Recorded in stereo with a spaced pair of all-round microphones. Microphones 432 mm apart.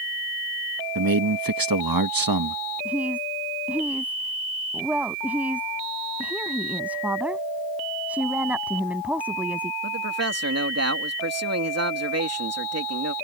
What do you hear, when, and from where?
0.9 s a man speaking: 50° right (ahead or behind)
2.9 s a woman speaking: 5° right (ahead or behind)
9.8 s a man speaking: 35° right (ahead or behind)